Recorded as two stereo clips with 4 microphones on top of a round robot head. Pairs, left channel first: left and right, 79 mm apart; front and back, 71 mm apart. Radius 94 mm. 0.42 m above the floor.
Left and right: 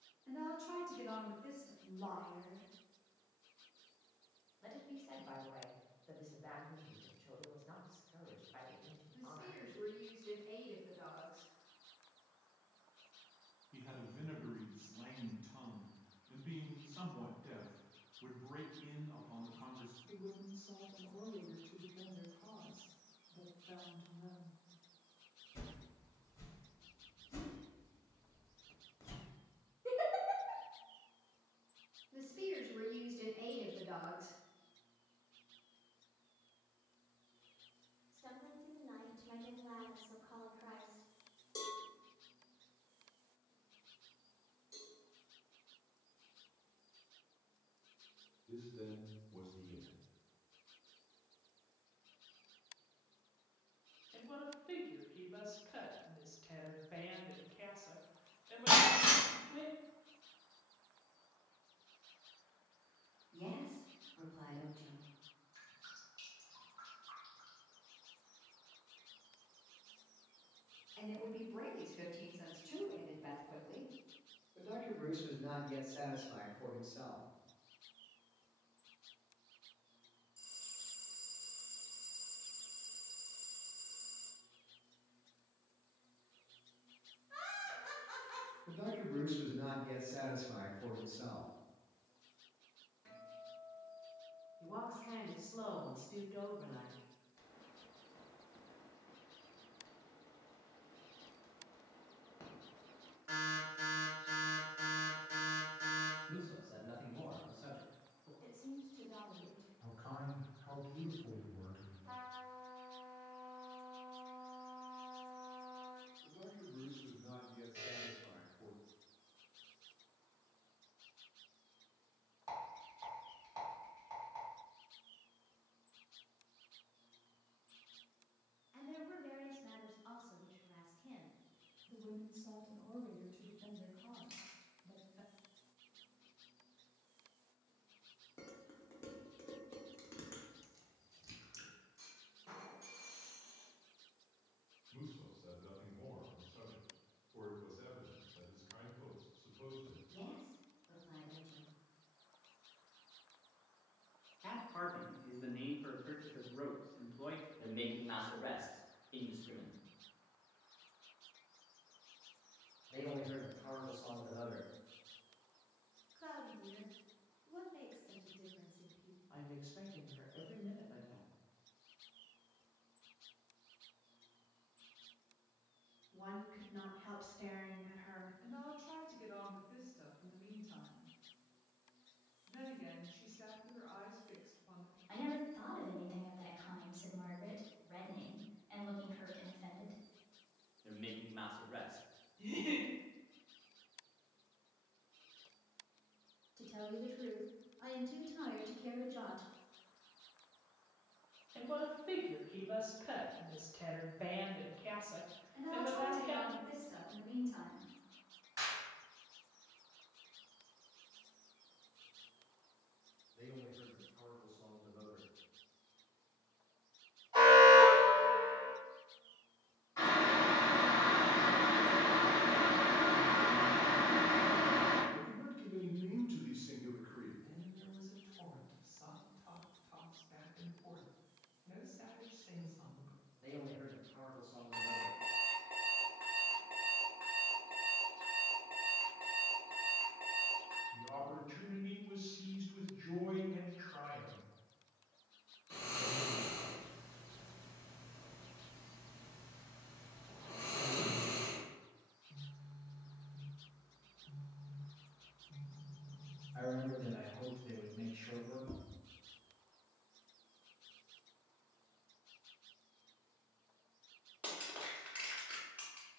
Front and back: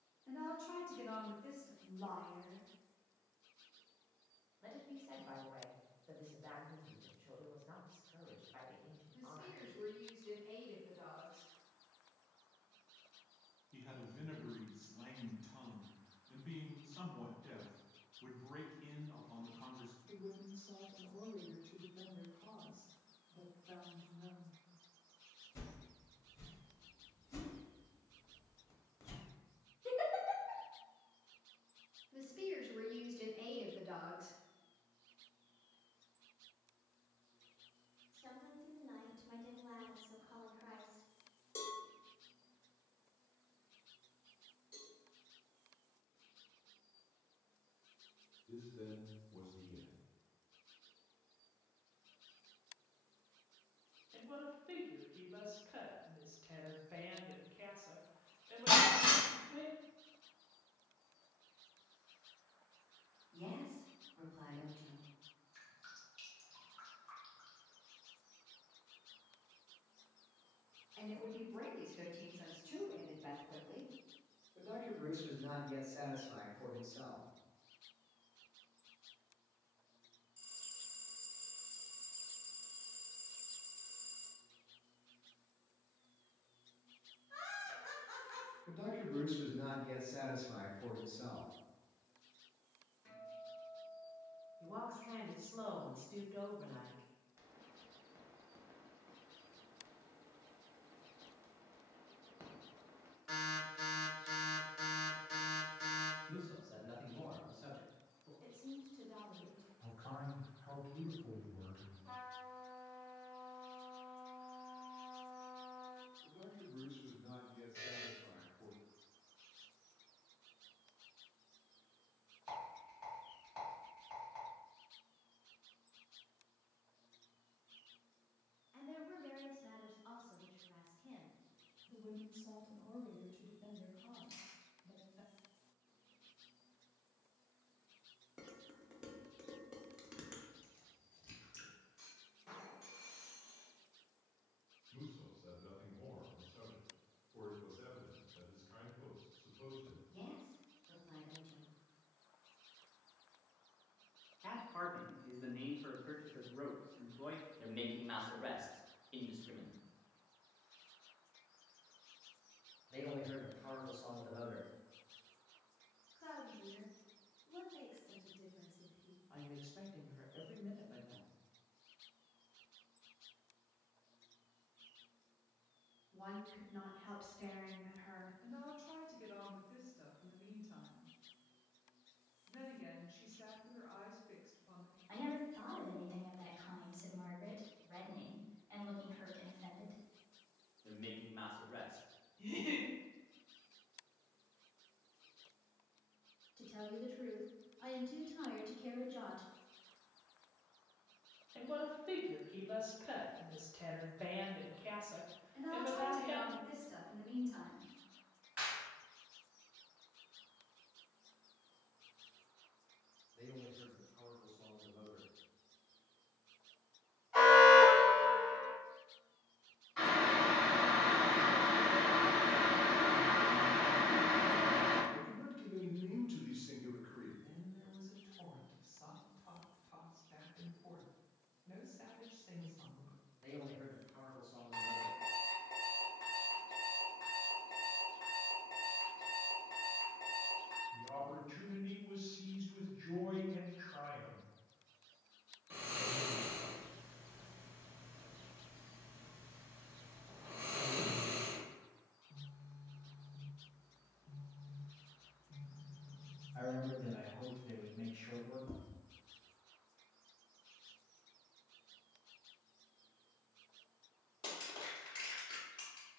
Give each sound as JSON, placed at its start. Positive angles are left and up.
{"t": 0.3, "sound": "a woman speaking", "azimuth_deg": -45, "distance_m": 1.2}
{"t": 1.8, "sound": "a woman speaking", "azimuth_deg": -95, "distance_m": 1.3}
{"t": 4.6, "sound": "a woman speaking", "azimuth_deg": 165, "distance_m": 0.9}
{"t": 9.1, "sound": "a woman speaking", "azimuth_deg": -95, "distance_m": 1.8}
{"t": 13.7, "sound": "a man speaking", "azimuth_deg": -90, "distance_m": 0.7}
{"t": 20.0, "sound": "a woman speaking", "azimuth_deg": 40, "distance_m": 1.0}
{"t": 25.6, "sound": "a whoosh", "azimuth_deg": 40, "distance_m": 0.8}
{"t": 29.9, "sound": "a giggle", "azimuth_deg": -60, "distance_m": 1.3}
{"t": 32.1, "sound": "a woman speaking", "azimuth_deg": -110, "distance_m": 0.9}
{"t": 38.1, "sound": "a woman speaking", "azimuth_deg": -80, "distance_m": 1.6}
{"t": 41.5, "sound": "a cowbell", "azimuth_deg": 55, "distance_m": 0.7}
{"t": 44.7, "sound": "a cowbell", "azimuth_deg": -115, "distance_m": 1.3}
{"t": 48.5, "sound": "a man speaking", "azimuth_deg": 5, "distance_m": 1.1}
{"t": 54.1, "sound": "a woman speaking", "azimuth_deg": 170, "distance_m": 0.8}
{"t": 58.7, "sound": "breaking glass", "azimuth_deg": -10, "distance_m": 1.3}
{"t": 63.3, "sound": "a woman speaking", "azimuth_deg": -125, "distance_m": 1.6}
{"t": 65.5, "sound": "dripping", "azimuth_deg": -95, "distance_m": 1.7}
{"t": 71.0, "sound": "a woman speaking", "azimuth_deg": -160, "distance_m": 1.1}
{"t": 74.5, "sound": "a man speaking", "azimuth_deg": -165, "distance_m": 1.1}
{"t": 80.4, "sound": "a bell", "azimuth_deg": 75, "distance_m": 0.8}
{"t": 87.3, "sound": "laughter", "azimuth_deg": -15, "distance_m": 1.4}
{"t": 88.7, "sound": "a man speaking", "azimuth_deg": -55, "distance_m": 1.1}
{"t": 93.0, "sound": "a guitar", "azimuth_deg": 20, "distance_m": 1.4}
{"t": 94.6, "sound": "a woman speaking", "azimuth_deg": 150, "distance_m": 0.8}
{"t": 97.4, "sound": "a pop", "azimuth_deg": 135, "distance_m": 0.7}
{"t": 103.3, "sound": "an alarm", "azimuth_deg": -90, "distance_m": 1.4}
{"t": 106.3, "sound": "a man speaking", "azimuth_deg": -115, "distance_m": 0.9}
{"t": 108.4, "sound": "a woman speaking", "azimuth_deg": 130, "distance_m": 0.9}
{"t": 109.8, "sound": "a man speaking", "azimuth_deg": -40, "distance_m": 1.6}
{"t": 112.0, "sound": "a trumpet", "azimuth_deg": -95, "distance_m": 1.0}
{"t": 116.2, "sound": "a man speaking", "azimuth_deg": -110, "distance_m": 1.6}
{"t": 117.7, "sound": "a buzzer", "azimuth_deg": -35, "distance_m": 1.1}
{"t": 122.5, "sound": "a rattle", "azimuth_deg": -95, "distance_m": 1.7}
{"t": 128.7, "sound": "a woman speaking", "azimuth_deg": -10, "distance_m": 1.0}
{"t": 131.9, "sound": "a woman speaking", "azimuth_deg": -45, "distance_m": 1.1}
{"t": 134.2, "sound": "a camera shutter", "azimuth_deg": -10, "distance_m": 0.7}
{"t": 138.4, "sound": "dishes clattering", "azimuth_deg": 110, "distance_m": 0.6}
{"t": 140.5, "sound": "a crack", "azimuth_deg": -60, "distance_m": 0.7}
{"t": 142.0, "sound": "a clunk", "azimuth_deg": -100, "distance_m": 1.1}
{"t": 144.9, "sound": "a man speaking", "azimuth_deg": -70, "distance_m": 1.2}
{"t": 150.1, "sound": "a woman speaking", "azimuth_deg": 55, "distance_m": 1.3}
{"t": 154.4, "sound": "a man speaking", "azimuth_deg": 25, "distance_m": 1.0}
{"t": 157.6, "sound": "a man speaking", "azimuth_deg": 100, "distance_m": 0.8}
{"t": 162.9, "sound": "a man speaking", "azimuth_deg": 80, "distance_m": 1.1}
{"t": 166.2, "sound": "a woman speaking", "azimuth_deg": -25, "distance_m": 1.0}
{"t": 169.3, "sound": "a woman speaking", "azimuth_deg": 80, "distance_m": 0.7}
{"t": 176.1, "sound": "a woman speaking", "azimuth_deg": -70, "distance_m": 1.6}
{"t": 178.4, "sound": "a woman speaking", "azimuth_deg": 25, "distance_m": 0.9}
{"t": 185.1, "sound": "a woman speaking", "azimuth_deg": -165, "distance_m": 1.6}
{"t": 190.8, "sound": "a man speaking", "azimuth_deg": -5, "distance_m": 0.9}
{"t": 192.4, "sound": "a giggle", "azimuth_deg": -90, "distance_m": 1.7}
{"t": 196.6, "sound": "a woman speaking", "azimuth_deg": -65, "distance_m": 0.9}
{"t": 201.6, "sound": "a woman speaking", "azimuth_deg": -130, "distance_m": 1.0}
{"t": 205.5, "sound": "a woman speaking", "azimuth_deg": -95, "distance_m": 1.6}
{"t": 208.6, "sound": "a clap", "azimuth_deg": -110, "distance_m": 1.4}
{"t": 213.3, "sound": "a man speaking", "azimuth_deg": -110, "distance_m": 1.7}
{"t": 217.3, "sound": "an alarm", "azimuth_deg": -100, "distance_m": 1.4}
{"t": 220.0, "sound": "boiling", "azimuth_deg": 80, "distance_m": 1.4}
{"t": 225.1, "sound": "a man speaking", "azimuth_deg": -80, "distance_m": 1.2}
{"t": 227.4, "sound": "a woman speaking", "azimuth_deg": -40, "distance_m": 1.5}
{"t": 233.4, "sound": "a man speaking", "azimuth_deg": -100, "distance_m": 1.2}
{"t": 234.7, "sound": "an alarm clock", "azimuth_deg": -25, "distance_m": 1.0}
{"t": 240.9, "sound": "a man speaking", "azimuth_deg": -40, "distance_m": 1.6}
{"t": 245.7, "sound": "snoring", "azimuth_deg": 135, "distance_m": 0.7}
{"t": 252.3, "sound": "a phone buzzing", "azimuth_deg": 50, "distance_m": 0.5}
{"t": 256.5, "sound": "a man speaking", "azimuth_deg": -25, "distance_m": 1.7}
{"t": 258.7, "sound": "tapping", "azimuth_deg": -50, "distance_m": 0.8}
{"t": 264.4, "sound": "crushing", "azimuth_deg": -20, "distance_m": 0.9}